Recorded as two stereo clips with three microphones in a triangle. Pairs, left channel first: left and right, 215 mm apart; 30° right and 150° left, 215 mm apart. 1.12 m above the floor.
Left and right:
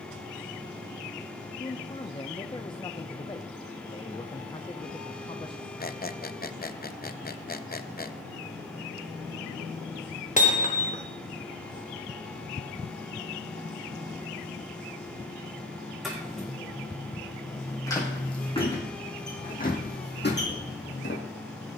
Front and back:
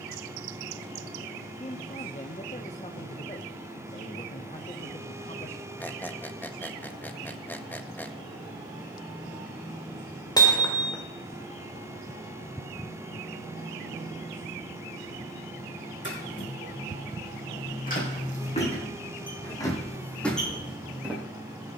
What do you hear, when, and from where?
1.6 s a man speaking: 20° left, 0.8 m
5.8 s a squeak: 50° left, 0.5 m
10.4 s hammering: 40° left, 1.3 m
16.0 s footsteps: straight ahead, 5 m; by 21.2 s 70° left, 3.5 m